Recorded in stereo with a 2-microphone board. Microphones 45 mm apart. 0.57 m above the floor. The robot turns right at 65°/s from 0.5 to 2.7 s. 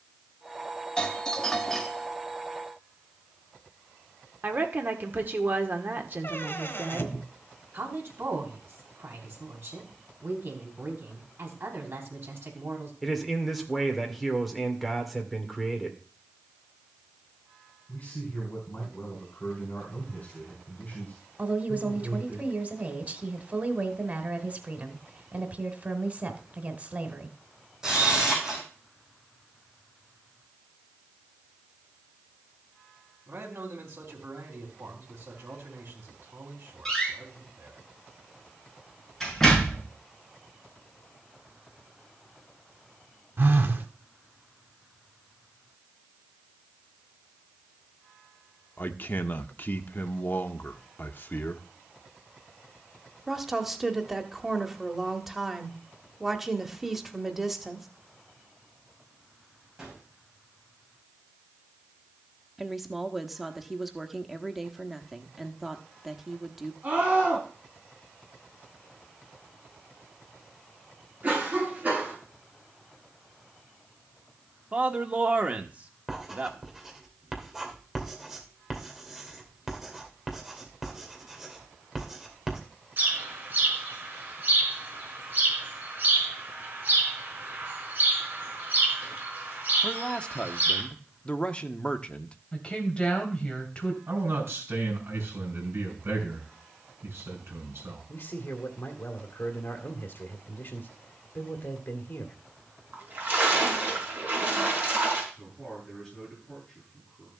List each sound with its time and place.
1.0 s a doorbell: 20° left (ahead or behind), 1.1 m; by 2.2 s centre (ahead or behind), 1.1 m
4.4 s a woman speaking: 50° right (ahead or behind), 1.5 m
6.2 s a squeak: 65° left (ahead or behind), 1.4 m
7.7 s a woman speaking: 60° right (ahead or behind), 4 m
13.0 s a man speaking: 5° right (ahead or behind), 2 m
17.9 s a man speaking: 30° left (ahead or behind), 4.5 m
21.4 s a woman speaking: 35° right (ahead or behind), 1.7 m
27.8 s a camera shutter: 15° right (ahead or behind), 4.5 m
33.3 s a man speaking: 75° right (ahead or behind), 3 m
36.9 s a door slam: 5° left (ahead or behind), 6.5 m
43.4 s a phone buzzing: 55° right (ahead or behind), 1.1 m
48.8 s a man speaking: 45° left (ahead or behind), 0.9 m
53.3 s a woman speaking: 5° right (ahead or behind), 1.2 m
59.8 s a gunshot: 15° right (ahead or behind), 4.5 m
62.6 s a woman speaking: 5° right (ahead or behind), 1.0 m
66.8 s a scream: 40° right (ahead or behind), 5 m
71.2 s a cough: 35° right (ahead or behind), 6.5 m
74.7 s a man speaking: 35° right (ahead or behind), 1.1 m
76.1 s writing: 10° right (ahead or behind), 2 m
83.0 s a bird: 45° right (ahead or behind), 5.5 m
89.8 s a man speaking: 25° left (ahead or behind), 0.8 m
92.5 s a woman speaking: 20° left (ahead or behind), 3 m
94.1 s a man speaking: 65° right (ahead or behind), 4 m
98.1 s a man speaking: 50° left (ahead or behind), 2.0 m
102.9 s a splash: 40° right (ahead or behind), 5.5 m
105.3 s a man speaking: centre (ahead or behind), 9 m